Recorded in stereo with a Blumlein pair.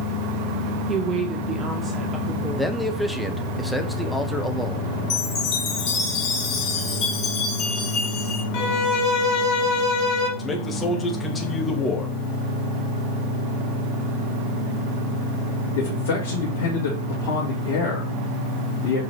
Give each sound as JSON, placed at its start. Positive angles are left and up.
{"t": 0.9, "sound": "a woman speaking", "azimuth_deg": -15, "distance_m": 0.8}
{"t": 2.6, "sound": "a man speaking", "azimuth_deg": 0, "distance_m": 0.9}
{"t": 5.1, "sound": "a chime", "azimuth_deg": 30, "distance_m": 1.8}
{"t": 8.5, "sound": "a violin", "azimuth_deg": 40, "distance_m": 1.4}
{"t": 10.4, "sound": "a man speaking", "azimuth_deg": 15, "distance_m": 1.5}
{"t": 15.8, "sound": "a man speaking", "azimuth_deg": 55, "distance_m": 2.0}